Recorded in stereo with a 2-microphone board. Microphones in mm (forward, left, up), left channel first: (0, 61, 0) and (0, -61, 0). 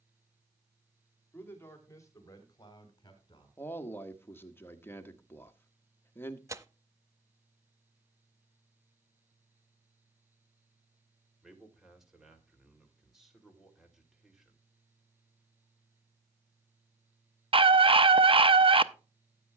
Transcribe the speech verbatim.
Through the darkness, the red cloud kept on. All life was a gigantic bluff. And Mabel passed an afternoon of considerable agitation.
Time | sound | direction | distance
1.3 | a man speaking | 15° left (ahead or behind) | 2 m
3.6 | a man speaking | 20° left (ahead or behind) | 1.1 m
6.5 | tearing paper | 25° right (ahead or behind) | 0.6 m
11.4 | a man speaking | 5° right (ahead or behind) | 2.5 m
17.5 | a scream | 45° right (ahead or behind) | 0.7 m